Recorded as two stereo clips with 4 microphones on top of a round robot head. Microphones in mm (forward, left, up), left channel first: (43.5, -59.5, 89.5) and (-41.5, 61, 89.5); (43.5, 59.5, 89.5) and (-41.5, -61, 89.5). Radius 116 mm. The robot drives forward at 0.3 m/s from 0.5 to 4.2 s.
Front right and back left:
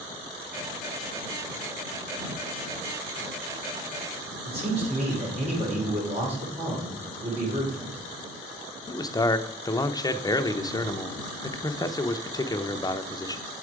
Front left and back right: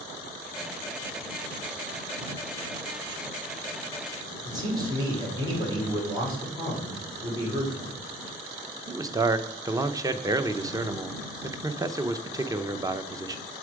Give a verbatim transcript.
It seems to me that anybody who had lost a phone would be hurtful. It was dark, the long shed barely discernible, but the professor was particular about our position.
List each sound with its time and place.
4.5 s a man speaking: 170° left, 3 m
8.9 s a man speaking: 85° right, 0.7 m